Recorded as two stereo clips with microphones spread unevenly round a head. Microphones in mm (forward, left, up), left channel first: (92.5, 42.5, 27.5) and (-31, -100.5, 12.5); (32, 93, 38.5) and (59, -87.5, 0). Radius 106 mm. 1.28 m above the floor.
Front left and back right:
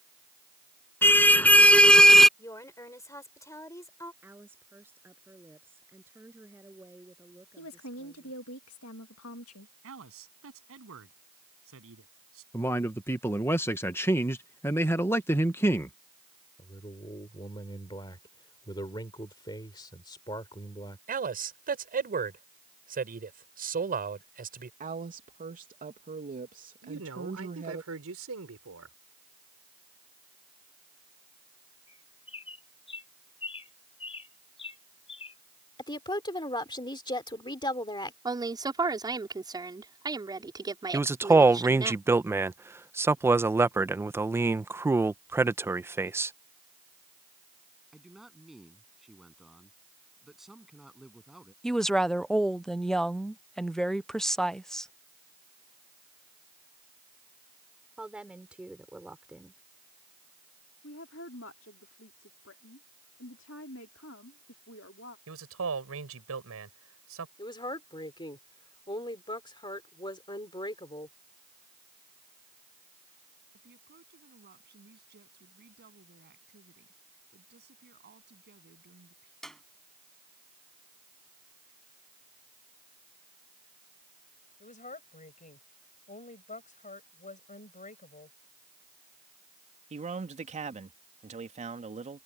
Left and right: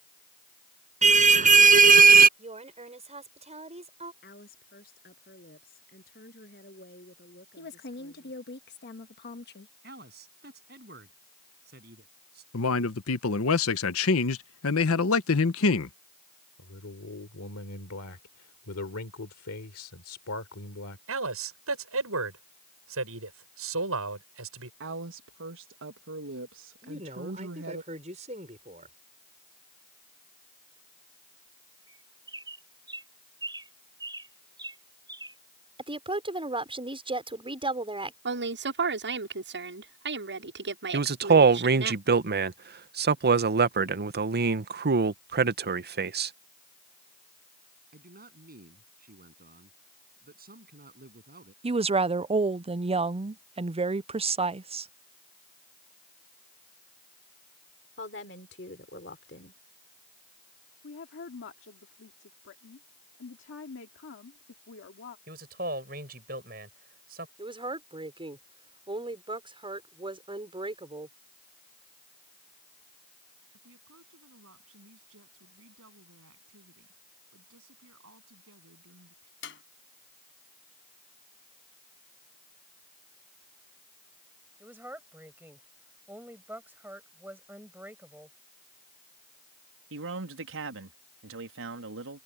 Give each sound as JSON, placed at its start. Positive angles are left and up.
{"t": 1.0, "sound": "a car horn", "azimuth_deg": -30}
{"t": 2.4, "sound": "a woman speaking", "azimuth_deg": -25}
{"t": 4.2, "sound": "a woman speaking", "azimuth_deg": 150}
{"t": 7.6, "sound": "a woman speaking", "azimuth_deg": 70}
{"t": 9.8, "sound": "a man speaking", "azimuth_deg": -130}
{"t": 12.5, "sound": "a man speaking", "azimuth_deg": 130}
{"t": 16.6, "sound": "a man speaking", "azimuth_deg": 120}
{"t": 21.1, "sound": "a man speaking", "azimuth_deg": -85}
{"t": 24.8, "sound": "a woman speaking", "azimuth_deg": -85}
{"t": 26.8, "sound": "a man speaking", "azimuth_deg": -145}
{"t": 31.9, "sound": "a bird", "azimuth_deg": -10}
{"t": 35.8, "sound": "a woman speaking", "azimuth_deg": -15}
{"t": 38.2, "sound": "a woman speaking", "azimuth_deg": -60}
{"t": 40.9, "sound": "a man speaking", "azimuth_deg": -55}
{"t": 47.9, "sound": "a man speaking", "azimuth_deg": -40}
{"t": 51.6, "sound": "a woman speaking", "azimuth_deg": -40}
{"t": 58.0, "sound": "a woman speaking", "azimuth_deg": 145}
{"t": 60.8, "sound": "a woman speaking", "azimuth_deg": 85}
{"t": 65.3, "sound": "a man speaking", "azimuth_deg": -130}
{"t": 67.4, "sound": "a woman speaking", "azimuth_deg": -15}
{"t": 73.5, "sound": "a woman speaking", "azimuth_deg": -95}
{"t": 79.4, "sound": "a clap", "azimuth_deg": 135}
{"t": 84.6, "sound": "a woman speaking", "azimuth_deg": 0}
{"t": 89.9, "sound": "a man speaking", "azimuth_deg": -75}